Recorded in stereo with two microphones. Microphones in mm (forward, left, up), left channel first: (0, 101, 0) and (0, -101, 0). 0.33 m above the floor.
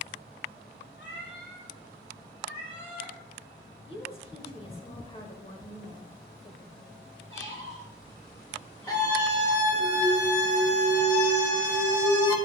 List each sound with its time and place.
1.0 s a cat meowing: 80° left, 2 m; by 3.1 s 75° left (ahead or behind), 4.5 m
3.9 s a woman speaking: 30° left (ahead or behind), 1.0 m
7.3 s a squeak: 15° left (ahead or behind), 2 m
8.9 s a scream: 20° left (ahead or behind), 1.2 m